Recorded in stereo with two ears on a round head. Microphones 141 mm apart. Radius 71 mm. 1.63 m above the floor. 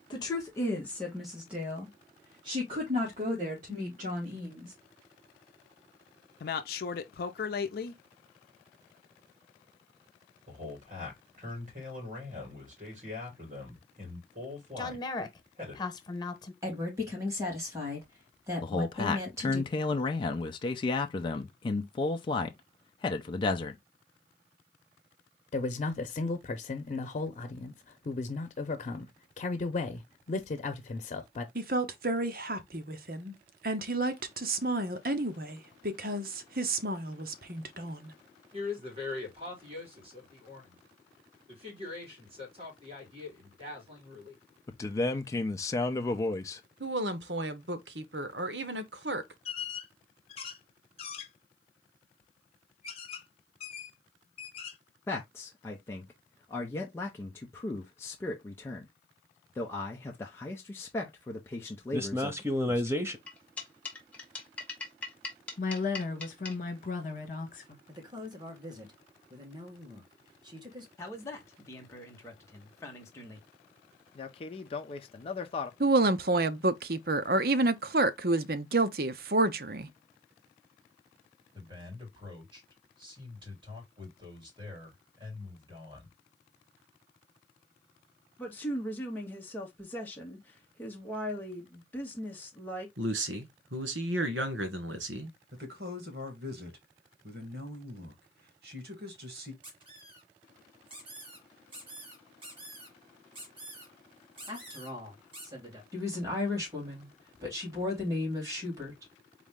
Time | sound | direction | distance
0.1 | a woman speaking | 30° left (ahead or behind) | 1.6 m
6.4 | a man speaking | 65° left (ahead or behind) | 0.7 m
10.5 | a man speaking | 45° right (ahead or behind) | 3 m
14.8 | a woman speaking | 25° left (ahead or behind) | 1.0 m
16.6 | a woman speaking | 20° right (ahead or behind) | 3 m
18.6 | a man speaking | 30° left (ahead or behind) | 0.6 m
25.5 | a man speaking | 40° left (ahead or behind) | 0.7 m
31.6 | a woman speaking | 60° right (ahead or behind) | 0.8 m
38.5 | a woman speaking | 35° right (ahead or behind) | 3 m
44.7 | a man speaking | 20° left (ahead or behind) | 0.7 m
46.8 | a woman speaking | 75° right (ahead or behind) | 0.9 m
49.5 | a squeak | 40° left (ahead or behind) | 0.9 m
55.1 | a man speaking | 15° left (ahead or behind) | 0.8 m
61.9 | a man speaking | 15° right (ahead or behind) | 0.6 m
63.3 | cutlery clinking | 10° left (ahead or behind) | 1.3 m
65.6 | a woman speaking | 50° left (ahead or behind) | 2 m
67.9 | a woman speaking | 25° right (ahead or behind) | 1.7 m
71.0 | a man speaking | 20° left (ahead or behind) | 1.5 m
74.2 | a man speaking | 35° left (ahead or behind) | 0.8 m
75.8 | a woman speaking | 65° right (ahead or behind) | 0.5 m
81.5 | a man speaking | 30° right (ahead or behind) | 3.5 m
88.4 | a woman speaking | 10° left (ahead or behind) | 1.7 m
93.0 | a man speaking | 85° right | 1.4 m
95.5 | a woman speaking | 65° right (ahead or behind) | 1.9 m
99.6 | a squeak | 35° right (ahead or behind) | 2 m
104.5 | a man speaking | 25° right (ahead or behind) | 2.5 m
105.9 | a woman speaking | 20° right (ahead or behind) | 3 m